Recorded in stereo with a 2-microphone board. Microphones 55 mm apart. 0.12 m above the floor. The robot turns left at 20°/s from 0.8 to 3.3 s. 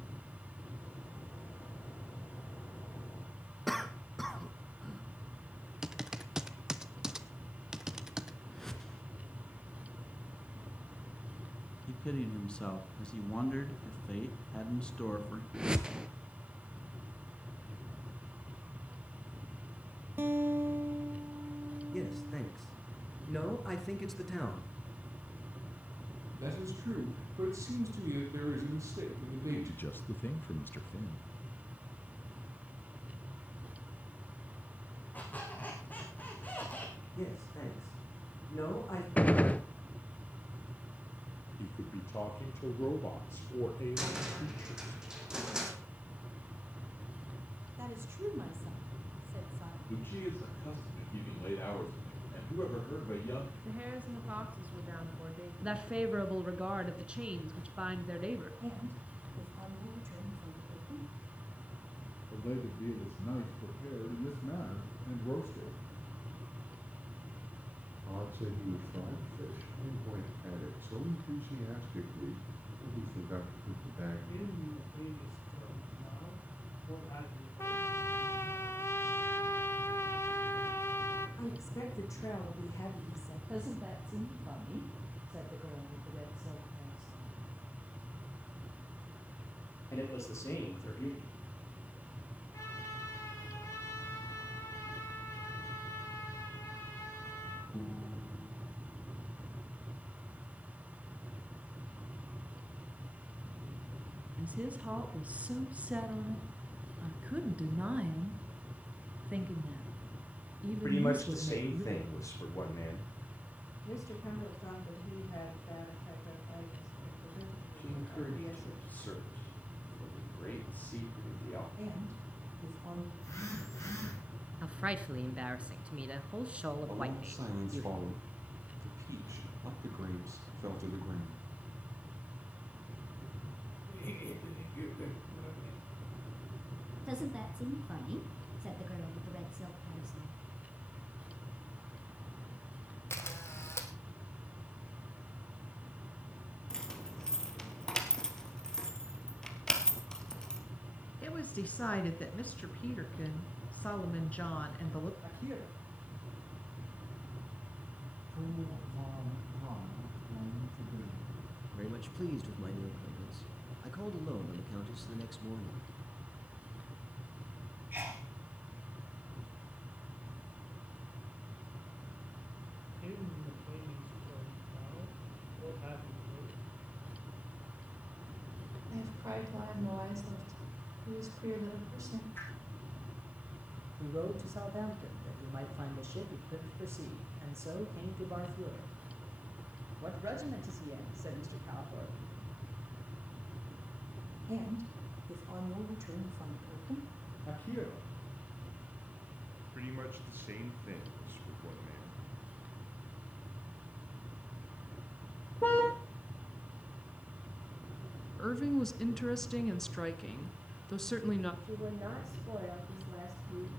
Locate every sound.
3.7 s a cough: centre (ahead or behind), 1.1 m
5.8 s typing on a keyboard: 10° right (ahead or behind), 0.8 m
8.5 s a whoosh: 10° left (ahead or behind), 1.9 m
11.9 s a man speaking: 20° left (ahead or behind), 1.4 m
15.5 s a whoosh: 15° right (ahead or behind), 1.2 m
20.2 s a guitar: 40° right (ahead or behind), 0.9 m
21.9 s a man speaking: 5° left (ahead or behind), 2 m
26.3 s a man speaking: 70° right (ahead or behind), 5 m
29.5 s a man speaking: 40° left (ahead or behind), 1.4 m
35.1 s a squeak: 30° left (ahead or behind), 5 m
37.1 s a man speaking: 60° left (ahead or behind), 7 m
39.2 s a gunshot: 25° left (ahead or behind), 0.6 m
41.6 s a man speaking: 55° left (ahead or behind), 2 m
44.0 s a cupboard door: 15° right (ahead or behind), 4 m
47.8 s a woman speaking: 45° right (ahead or behind), 3.5 m
49.9 s a man speaking: 45° left (ahead or behind), 9.5 m
53.6 s a woman speaking: 30° right (ahead or behind), 1.6 m
55.6 s a woman speaking: 20° right (ahead or behind), 1.1 m
58.6 s a woman speaking: 45° right (ahead or behind), 6.5 m
62.3 s a man speaking: 50° left (ahead or behind), 2.5 m
68.0 s a man speaking: 40° right (ahead or behind), 5.5 m
74.3 s a woman speaking: 75° left (ahead or behind), 8 m
77.6 s a trumpet: 55° left (ahead or behind), 0.8 m
81.4 s a woman speaking: 80° left, 6 m
83.5 s a woman speaking: 20° right (ahead or behind), 4 m
89.9 s a man speaking: 60° left (ahead or behind), 5.5 m
92.5 s a trumpet: 80° left, 9 m
97.7 s a piano: 70° left (ahead or behind), 5.5 m
104.4 s a woman speaking: 25° right (ahead or behind), 2 m
110.8 s a man speaking: 80° left, 5 m
113.8 s a woman speaking: 75° left (ahead or behind), 7 m
117.8 s a man speaking: 30° left (ahead or behind), 7.5 m
121.8 s a woman speaking: 60° right (ahead or behind), 6 m
123.2 s a phone buzzing: 70° left (ahead or behind), 8 m
124.6 s a man speaking: 20° right (ahead or behind), 1.1 m
126.9 s a man speaking: 65° right (ahead or behind), 4.5 m
133.9 s laughter: 45° left (ahead or behind), 4.5 m
137.1 s a woman speaking: 20° right (ahead or behind), 1.8 m
143.1 s a camera shutter: 55° left (ahead or behind), 1.8 m
146.7 s keys jangling: 10° left (ahead or behind), 2.5 m
151.2 s a woman speaking: 30° left (ahead or behind), 1.8 m
155.2 s a man speaking: 50° right (ahead or behind), 4.5 m
158.3 s a man speaking: 65° right (ahead or behind), 8 m
161.8 s a man speaking: centre (ahead or behind), 1.2 m
167.9 s a sneeze: 35° right (ahead or behind), 3 m
173.0 s a woman speaking: 25° right (ahead or behind), 4 m
178.9 s a woman speaking: 75° right (ahead or behind), 6.5 m
182.3 s a whoosh: 40° left (ahead or behind), 6.5 m
184.0 s a man speaking: 55° right (ahead or behind), 4.5 m
190.0 s a woman speaking: 60° right (ahead or behind), 3.5 m
194.5 s a woman speaking: 55° right (ahead or behind), 5.5 m
197.4 s a man speaking: 45° left (ahead or behind), 3 m
199.8 s a man speaking: 40° right (ahead or behind), 2 m
205.6 s a car horn: 35° left (ahead or behind), 4 m
208.4 s a woman speaking: 10° left (ahead or behind), 1.2 m
211.6 s a woman speaking: 70° right (ahead or behind), 7 m